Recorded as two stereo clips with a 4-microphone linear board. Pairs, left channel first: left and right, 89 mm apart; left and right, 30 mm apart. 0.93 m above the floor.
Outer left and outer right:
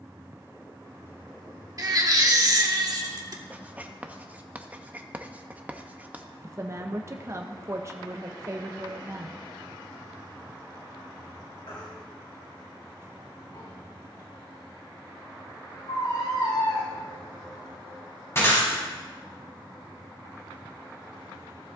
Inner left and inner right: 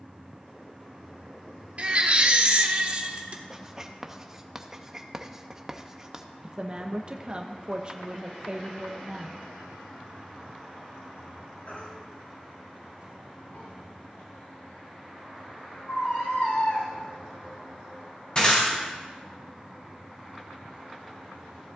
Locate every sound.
1.8 s a baby crying: 45° right (ahead or behind), 0.9 m
3.5 s writing: 15° right (ahead or behind), 0.6 m
6.4 s a woman speaking: 35° right (ahead or behind), 0.6 m
11.7 s a baby crying: 80° left, 3 m
18.4 s breaking glass: 30° left (ahead or behind), 4.5 m